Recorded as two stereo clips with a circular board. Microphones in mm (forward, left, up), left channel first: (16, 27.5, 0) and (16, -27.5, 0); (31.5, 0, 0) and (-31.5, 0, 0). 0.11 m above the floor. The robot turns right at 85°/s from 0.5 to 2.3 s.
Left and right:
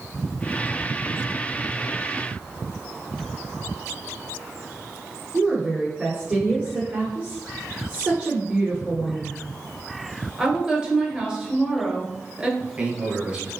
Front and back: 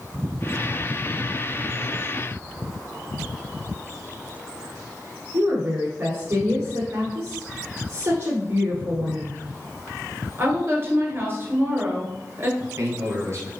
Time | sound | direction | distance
5.3 | a woman speaking | 150° right | 1.6 m
10.4 | a woman speaking | 150° right | 1.9 m
12.6 | a man speaking | 145° right | 2 m